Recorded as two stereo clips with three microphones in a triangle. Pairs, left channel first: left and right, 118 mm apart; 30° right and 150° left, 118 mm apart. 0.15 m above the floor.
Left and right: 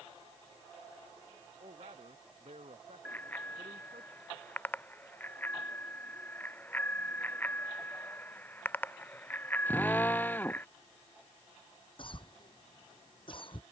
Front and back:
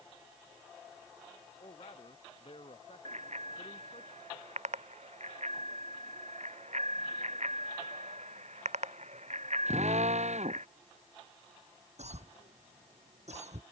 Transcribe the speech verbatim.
or rather, they are effective, but in such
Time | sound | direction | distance
1.6 | a man speaking | 65° right | ?
3.0 | a bicycle bell | 165° left | ?
9.7 | a drill | 165° left | ?
12.0 | a cough | 135° left | ?